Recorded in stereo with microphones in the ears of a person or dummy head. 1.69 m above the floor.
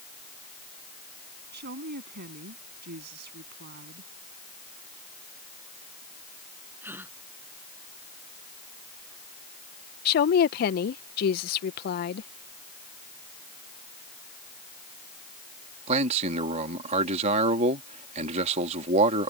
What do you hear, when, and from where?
1.5 s a woman speaking: 50° right (ahead or behind)
6.8 s a gasp: 10° right (ahead or behind)
10.1 s a woman speaking: 55° left (ahead or behind)
15.9 s a man speaking: 35° right (ahead or behind)